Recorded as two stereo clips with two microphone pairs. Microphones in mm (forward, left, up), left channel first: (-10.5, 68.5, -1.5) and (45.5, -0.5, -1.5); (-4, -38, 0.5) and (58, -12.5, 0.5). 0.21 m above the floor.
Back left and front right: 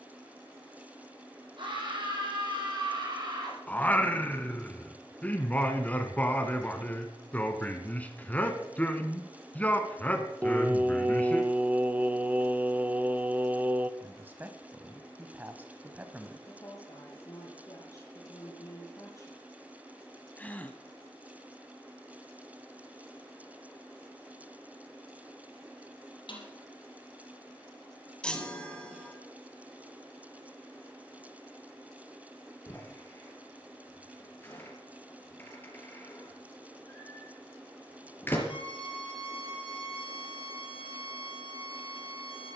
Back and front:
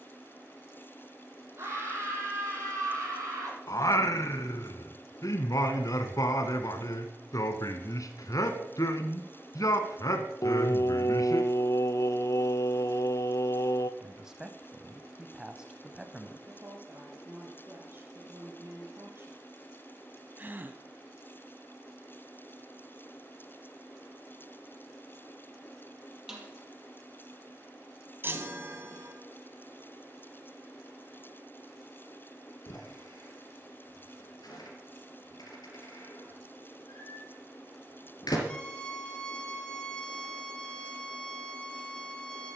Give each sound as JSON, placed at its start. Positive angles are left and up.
{"t": 1.6, "sound": "a scream", "azimuth_deg": -25, "distance_m": 7.5}
{"t": 3.7, "sound": "singing", "azimuth_deg": -165, "distance_m": 1.4}
{"t": 10.4, "sound": "singing", "azimuth_deg": -120, "distance_m": 0.6}
{"t": 14.0, "sound": "a man speaking", "azimuth_deg": -40, "distance_m": 1.2}
{"t": 16.5, "sound": "a woman speaking", "azimuth_deg": 75, "distance_m": 5.5}
{"t": 20.4, "sound": "a gasp", "azimuth_deg": 65, "distance_m": 1.4}
{"t": 26.3, "sound": "a snare drum", "azimuth_deg": 105, "distance_m": 4.0}
{"t": 28.2, "sound": "a chime", "azimuth_deg": 55, "distance_m": 1.7}
{"t": 32.7, "sound": "a door slam", "azimuth_deg": -165, "distance_m": 4.0}
{"t": 38.5, "sound": "a violin", "azimuth_deg": 125, "distance_m": 3.5}